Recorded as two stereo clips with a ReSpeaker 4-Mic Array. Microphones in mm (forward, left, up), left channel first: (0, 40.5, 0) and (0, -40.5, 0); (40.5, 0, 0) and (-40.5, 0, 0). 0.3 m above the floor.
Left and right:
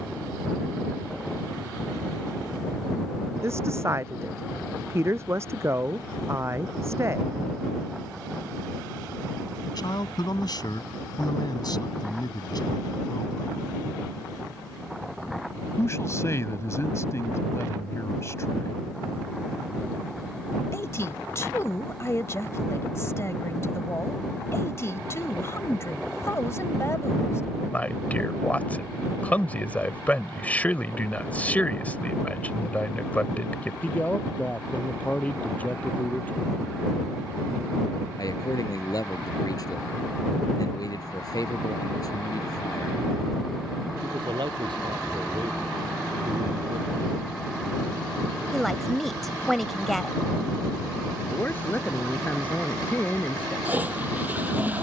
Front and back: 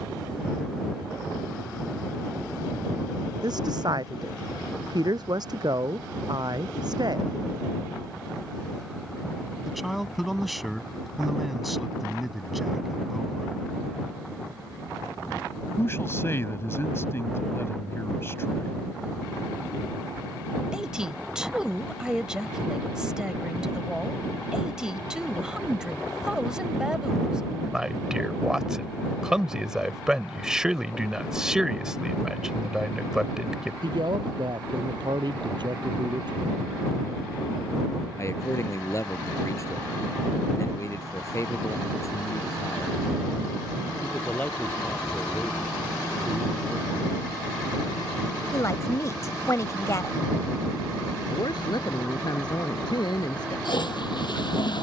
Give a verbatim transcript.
This decided it. Peters was to go, I stay. The child put on the shirt, and Amanda slipped a knitted jacket over. Who shall say that his instinct led him here astray? Eighty-two, I ejaculated, staggering to the wall. Eighty-two hundred thousand baboons. My dear Watson, clumsy as I've been, you surely do not seriously imagine that I neglected to get... He galloped back when the party dejectedly returned. I accordingly leveled the breechloader, and waited for a favorable opportunity to fire. He was a likely catch for a raven, or even an orphan. He likes meat when he can get it. The worst lipping when he comes home at ten and...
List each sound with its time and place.
3.4 s a woman speaking: 145° right
9.7 s a man speaking: 90° left
15.8 s a man speaking: 50° left
20.7 s a woman speaking: 105° left
27.7 s a man speaking: 110° left
33.8 s a man speaking: 160° left
38.2 s a man speaking: 50° left
44.0 s a man speaking: 70° right
48.5 s a woman speaking: 5° left
51.3 s a woman speaking: 25° left
53.6 s a toilet flushing: 20° right